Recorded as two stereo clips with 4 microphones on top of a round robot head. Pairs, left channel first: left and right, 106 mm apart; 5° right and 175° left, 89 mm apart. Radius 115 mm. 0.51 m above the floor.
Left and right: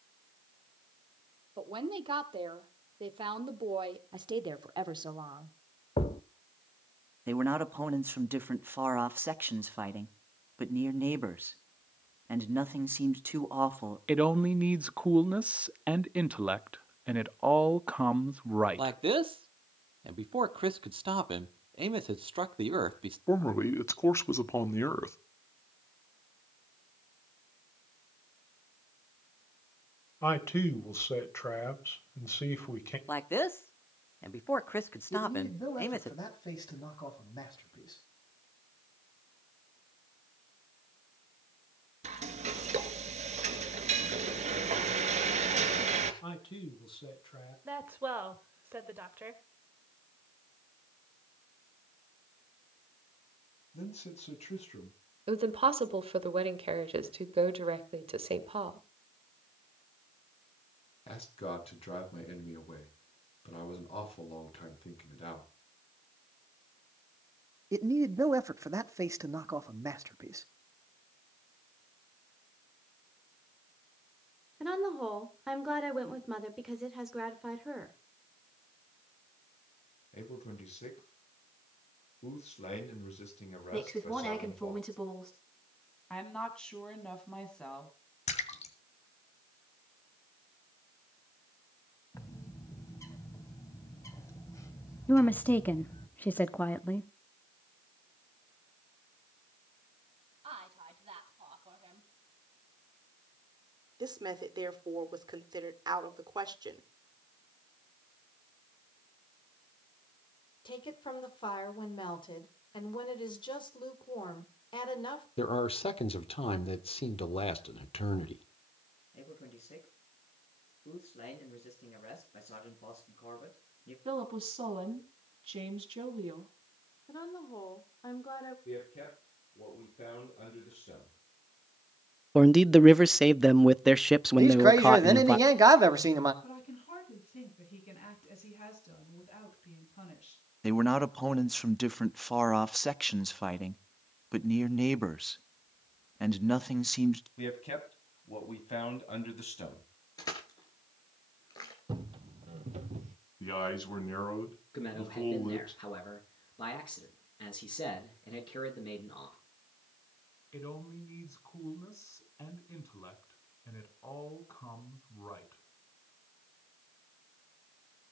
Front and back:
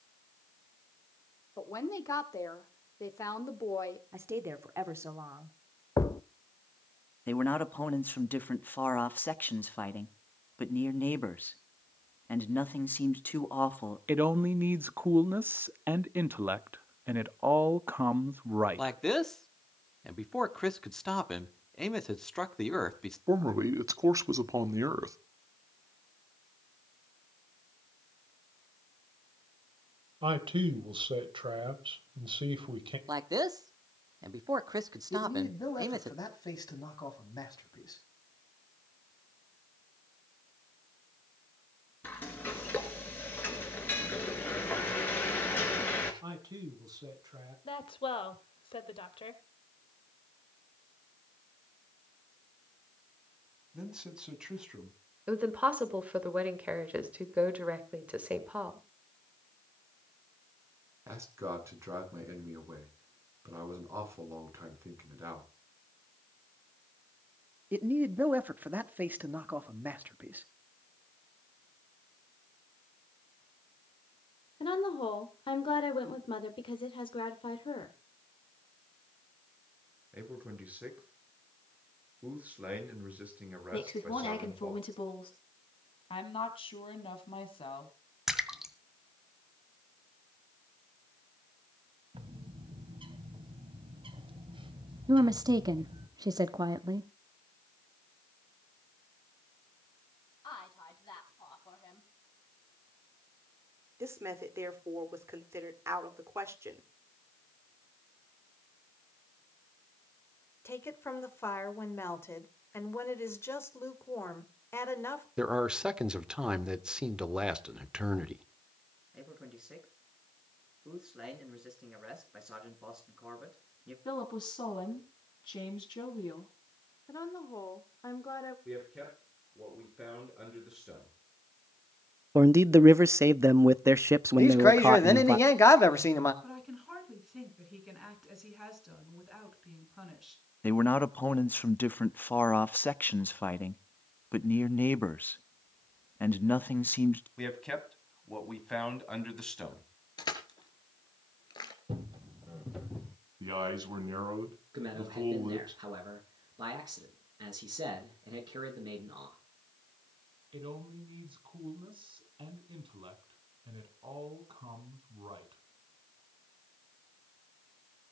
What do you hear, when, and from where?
1.6 s a woman speaking: 55° right, 1.8 m
4.1 s a woman speaking: 130° right, 1.4 m
6.0 s a thud: 50° left, 0.7 m
7.3 s a man speaking: 45° right, 1.1 m
14.1 s a man speaking: 155° right, 0.8 m
18.8 s a man speaking: 90° right, 1.1 m
23.3 s a man speaking: 140° left, 1.3 m
30.2 s a man speaking: 155° left, 3 m
33.1 s a man speaking: 150° left, 1.4 m
35.1 s a man speaking: 35° left, 4.5 m
42.0 s frying: 80° right, 2.5 m
46.2 s a man speaking: 130° left, 6 m
47.6 s a woman speaking: 20° right, 2 m
53.7 s a man speaking: 90° left, 5 m
55.3 s a woman speaking: 110° right, 2.0 m
61.1 s a man speaking: 115° left, 7.5 m
67.7 s a man speaking: 130° right, 1.0 m
74.6 s a woman speaking: 5° right, 1.9 m
80.1 s a man speaking: 100° left, 8.5 m
83.7 s a woman speaking: 5° left, 6 m
86.1 s a woman speaking: 5° left, 4 m
88.3 s a splash: 90° left, 2.5 m
92.1 s a bird: 150° left, 2.5 m
95.1 s a woman speaking: 160° left, 1.1 m
100.4 s a woman speaking: 50° right, 4.5 m
104.0 s a woman speaking: 130° right, 2.5 m
110.7 s a woman speaking: 55° left, 3 m
115.4 s a man speaking: 95° left, 1.7 m
119.1 s a man speaking: 90° left, 8 m
124.0 s a woman speaking: 50° right, 4.5 m
127.1 s a woman speaking: 40° left, 2 m
128.7 s a man speaking: 90° left, 8.5 m
132.3 s a man speaking: 175° right, 0.7 m
134.4 s a man speaking: 50° right, 1.8 m
136.4 s a woman speaking: 85° left, 8.5 m
140.6 s a man speaking: 5° left, 0.7 m
147.4 s a man speaking: 75° left, 4 m
150.2 s crushing: 30° left, 3.5 m
151.9 s footsteps: 145° right, 1.1 m; by 153.2 s 85° right, 1.4 m
153.4 s a man speaking: 135° left, 4.5 m
154.7 s a man speaking: 130° left, 7.5 m
160.5 s a man speaking: 150° left, 6 m